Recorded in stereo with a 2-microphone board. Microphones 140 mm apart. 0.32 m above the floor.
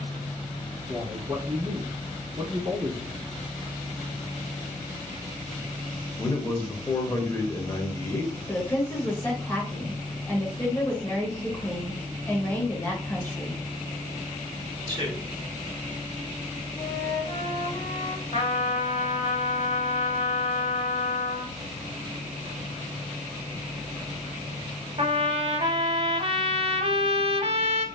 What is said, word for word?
Why, what do you mean? What revolt is it? When it was the four hundred ninety-eighth. So the princes were sent packing, and the fiddler was married to the queen and reigned in that country. Two.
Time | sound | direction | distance
0.9 | a man speaking | 30° right (ahead or behind) | 1.8 m
6.2 | a man speaking | 20° left (ahead or behind) | 1.0 m
8.5 | a woman speaking | 15° left (ahead or behind) | 1.5 m
14.9 | a man speaking | 30° right (ahead or behind) | 1.7 m
16.8 | a flute | 35° left (ahead or behind) | 0.8 m
18.3 | a trumpet | 45° left (ahead or behind) | 1.3 m
25.0 | a trumpet | 40° right (ahead or behind) | 0.6 m